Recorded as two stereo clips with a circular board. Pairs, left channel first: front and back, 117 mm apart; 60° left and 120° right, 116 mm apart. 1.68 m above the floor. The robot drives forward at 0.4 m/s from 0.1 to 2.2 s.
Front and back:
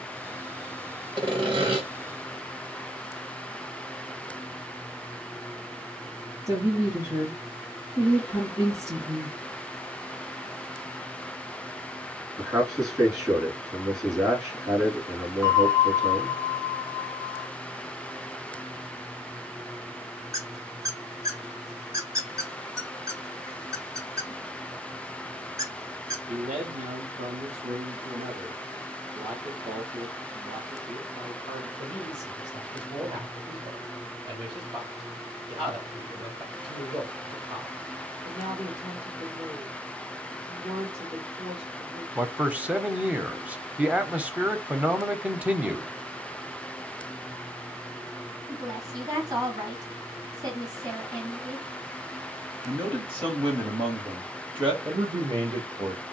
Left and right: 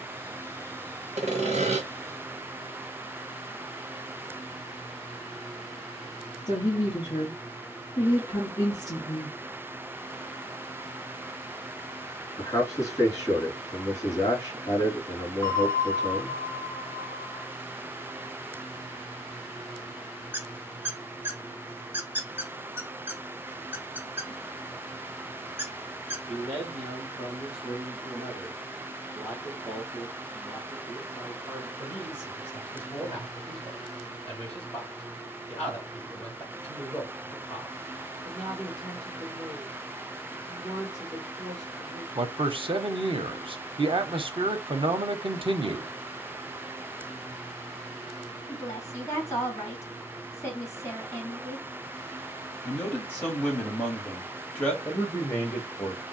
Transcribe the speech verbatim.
So he needed her. He had come instantly. Perhaps his face showed it, for Missus Ashe added in a more hopeful tone. He led now from this room to another. Logic vaulted and logically applied part of the easy stuff is more active people. And there's his box. The other people were back to the rope at the top. And now they attempted the word. Words have been forced to make. But for seven years, the atmospheric phenomena continued. Bless you, that's all right, said Miss Sarah amiably. He noted some women among them. Dressed and would remained at court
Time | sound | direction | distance
1.2 | sawing | 130° right | 1.0 m
6.5 | a woman speaking | 115° left | 1.6 m
12.4 | a man speaking | 120° left | 1.7 m
15.4 | a bell | 125° left | 1.7 m
20.3 | a squeak | 170° right | 0.9 m
26.3 | a man speaking | 160° left | 1.1 m
31.8 | a man speaking | 135° left | 2 m
38.2 | a woman speaking | straight behind | 2.0 m
42.1 | a man speaking | 105° right | 0.5 m
48.5 | a woman speaking | 125° left | 1.6 m
52.6 | a man speaking | 135° left | 1.7 m
54.9 | a man speaking | 135° left | 0.6 m